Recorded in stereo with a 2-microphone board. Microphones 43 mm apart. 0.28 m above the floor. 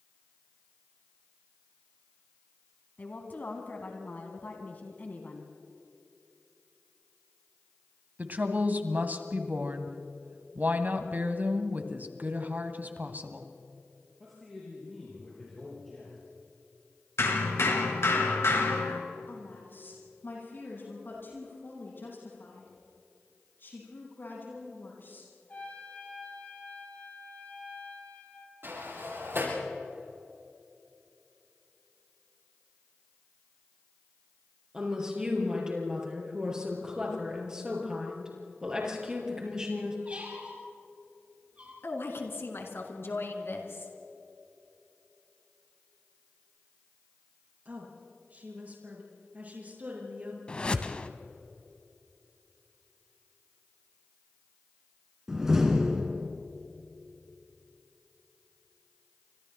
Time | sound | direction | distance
3.0 | a woman speaking | 40° left (ahead or behind) | 2.5 m
8.2 | a woman speaking | 40° right (ahead or behind) | 2.0 m
14.2 | a man speaking | 5° left (ahead or behind) | 7 m
17.2 | hammering | 75° left (ahead or behind) | 4 m
19.3 | a woman speaking | 50° left (ahead or behind) | 10 m
25.5 | a trumpet | 35° left (ahead or behind) | 7.5 m
28.6 | a sliding door | 60° right (ahead or behind) | 7 m
34.7 | a woman speaking | 15° right (ahead or behind) | 6 m
40.0 | a squeak | 30° right (ahead or behind) | 5.5 m
41.8 | a woman speaking | 60° left (ahead or behind) | 3.5 m
47.6 | a woman speaking | 35° right (ahead or behind) | 6.5 m
50.5 | a whoosh | 25° left (ahead or behind) | 1.1 m
55.3 | a door slam | 10° right (ahead or behind) | 2.5 m